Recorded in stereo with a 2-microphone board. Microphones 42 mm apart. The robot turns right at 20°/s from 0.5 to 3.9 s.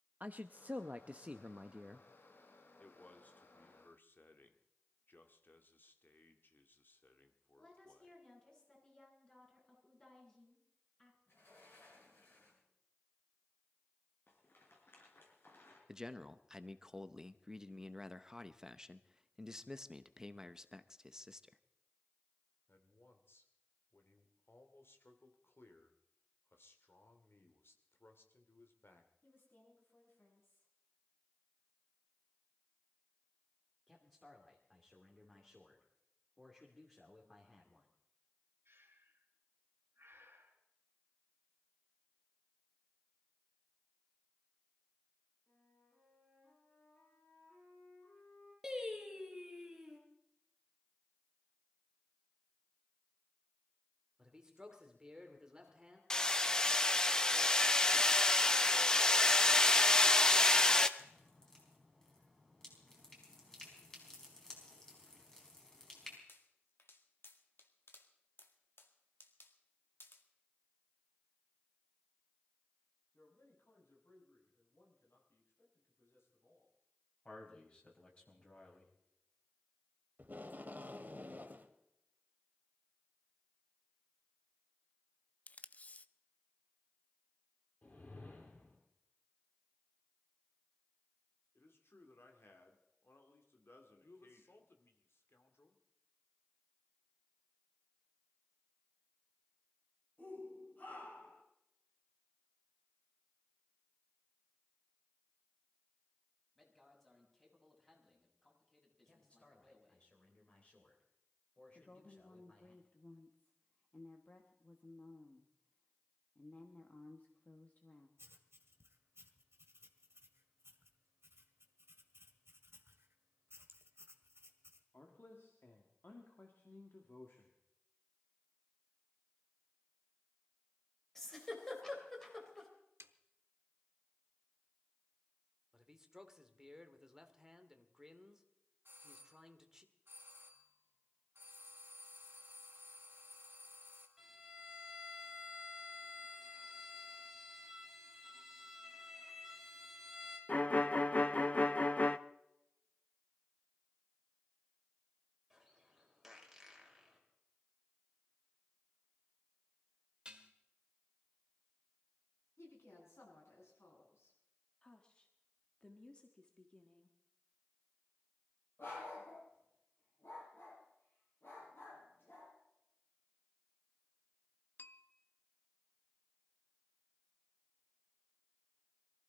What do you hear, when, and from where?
0.2 s a man speaking: 55° right, 0.6 m; by 2.1 s 20° right, 0.6 m
2.8 s a man speaking: 30° left (ahead or behind), 1.9 m; by 8.2 s 55° left (ahead or behind), 1.9 m
7.6 s a woman speaking: 25° left (ahead or behind), 8.5 m
11.3 s a sliding door: 65° left (ahead or behind), 9.5 m
14.3 s a rattle: 60° left (ahead or behind), 4.5 m
15.9 s a man speaking: 10° right (ahead or behind), 0.8 m
22.7 s a man speaking: 65° left (ahead or behind), 2.5 m
29.2 s a woman speaking: 60° left (ahead or behind), 7 m
33.9 s a man speaking: 10° left (ahead or behind), 2.5 m
38.6 s breathing: 70° right (ahead or behind), 4 m
45.5 s a flute: 60° left (ahead or behind), 10 m
48.6 s singing: 5° right (ahead or behind), 4 m
54.2 s a man speaking: 15° right (ahead or behind), 2.5 m
56.1 s hammering: 15° left (ahead or behind), 0.8 m
61.0 s dripping: 10° left (ahead or behind), 4.5 m
66.3 s a pop: 60° left (ahead or behind), 2.0 m
73.1 s a man speaking: 80° left, 5.5 m
77.2 s a man speaking: 30° left (ahead or behind), 4 m
80.2 s tape being pulled: 45° right (ahead or behind), 1.3 m
85.5 s tape being pulled: 35° left (ahead or behind), 0.6 m
87.8 s a whoosh: 40° left (ahead or behind), 7.5 m
91.5 s a man speaking: 70° left (ahead or behind), 2.5 m
94.0 s a man speaking: 75° left (ahead or behind), 2.5 m
100.2 s a shout: 40° left (ahead or behind), 5.5 m
106.5 s a man speaking: 10° left (ahead or behind), 6 m
109.0 s a man speaking: 30° left (ahead or behind), 3.5 m
111.8 s a woman speaking: 40° left (ahead or behind), 1.4 m
118.2 s writing: 70° right (ahead or behind), 1.8 m
124.9 s a man speaking: 65° left (ahead or behind), 2 m
131.2 s a giggle: 10° left (ahead or behind), 3.5 m
133.0 s a snare drum: 80° right, 0.9 m
135.7 s a man speaking: 10° right (ahead or behind), 1.9 m
138.8 s a doorbell: 55° right (ahead or behind), 3 m
144.2 s a violin: 5° right (ahead or behind), 3 m
150.5 s a violin: 35° left (ahead or behind), 0.6 m
155.5 s a bird: 5° right (ahead or behind), 4 m
160.2 s dishes clattering: 20° right (ahead or behind), 1.9 m
162.6 s a woman speaking: 80° left, 7.5 m
164.8 s a woman speaking: 25° left (ahead or behind), 1.6 m
168.8 s a dog barking: 60° left (ahead or behind), 9 m
174.8 s a bell: 45° left (ahead or behind), 0.6 m